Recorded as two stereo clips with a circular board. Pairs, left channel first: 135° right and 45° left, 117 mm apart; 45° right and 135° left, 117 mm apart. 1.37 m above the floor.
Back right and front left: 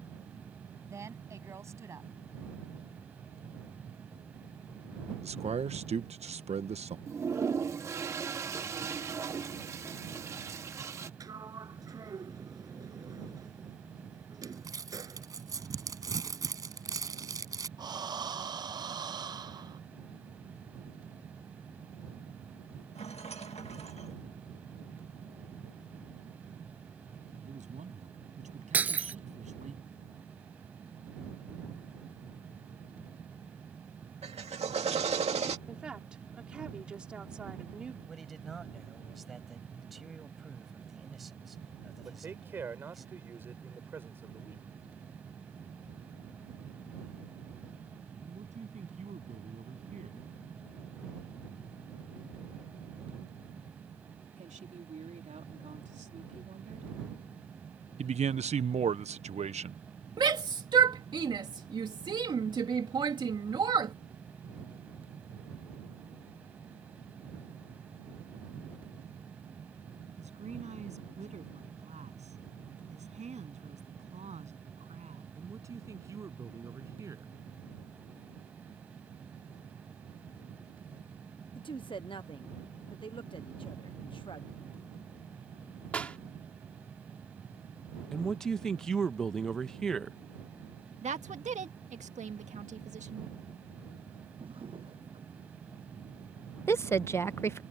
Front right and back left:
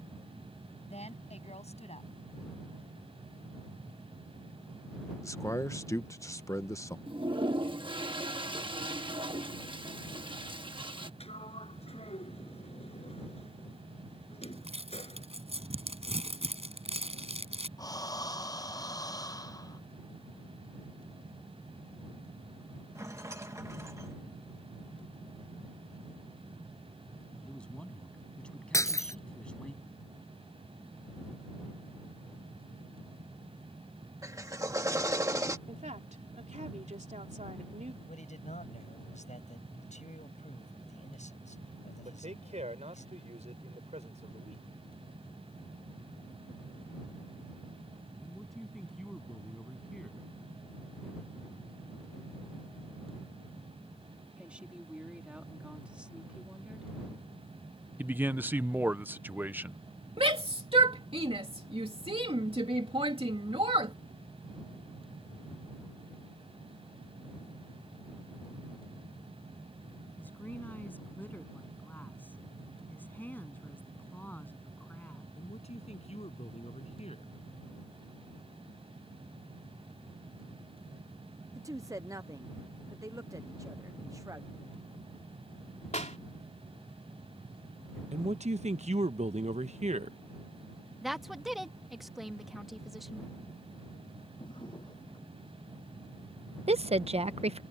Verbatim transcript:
Then a girl stood up. The squire stooped to spread the salt. Just outside of New. What he did not know was that the material proof of the innocence of the. But take care not to use it in the presence of the weak. What do you think you were building over here? Had she be wearied out and gone to sleep, he wondered? He began to see more of the situation. Mister Penis, you seem to be pointing north. Building over here. The two said nothing, but they looked at each other and shrugged. And what do you think you were building over here? That's what did it, exclaimed the county physician. This, said Jack, referring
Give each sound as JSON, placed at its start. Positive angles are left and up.
{"t": 0.9, "sound": "a woman speaking", "azimuth_deg": -20}
{"t": 5.2, "sound": "a man speaking", "azimuth_deg": 20}
{"t": 7.1, "sound": "a toilet flushing", "azimuth_deg": 105}
{"t": 11.2, "sound": "a sliding door", "azimuth_deg": -15}
{"t": 14.4, "sound": "crumpling", "azimuth_deg": 105}
{"t": 17.8, "sound": "breathing", "azimuth_deg": 5}
{"t": 22.9, "sound": "a rattle", "azimuth_deg": -160}
{"t": 27.4, "sound": "a man speaking", "azimuth_deg": 35}
{"t": 28.7, "sound": "breaking glass", "azimuth_deg": -15}
{"t": 34.2, "sound": "a drill", "azimuth_deg": 75}
{"t": 35.7, "sound": "a woman speaking", "azimuth_deg": 125}
{"t": 38.1, "sound": "a man speaking", "azimuth_deg": -45}
{"t": 42.0, "sound": "a man speaking", "azimuth_deg": 115}
{"t": 48.2, "sound": "a man speaking", "azimuth_deg": 40}
{"t": 54.4, "sound": "a woman speaking", "azimuth_deg": 55}
{"t": 58.0, "sound": "a man speaking", "azimuth_deg": 60}
{"t": 60.2, "sound": "a shout", "azimuth_deg": 95}
{"t": 70.2, "sound": "a woman speaking", "azimuth_deg": 30}
{"t": 75.4, "sound": "a man speaking", "azimuth_deg": -20}
{"t": 81.5, "sound": "a woman speaking", "azimuth_deg": -170}
{"t": 85.9, "sound": "a clap", "azimuth_deg": -55}
{"t": 88.1, "sound": "a man speaking", "azimuth_deg": 140}
{"t": 91.0, "sound": "a woman speaking", "azimuth_deg": 45}
{"t": 94.4, "sound": "a drawer", "azimuth_deg": 5}
{"t": 96.7, "sound": "a woman speaking", "azimuth_deg": 160}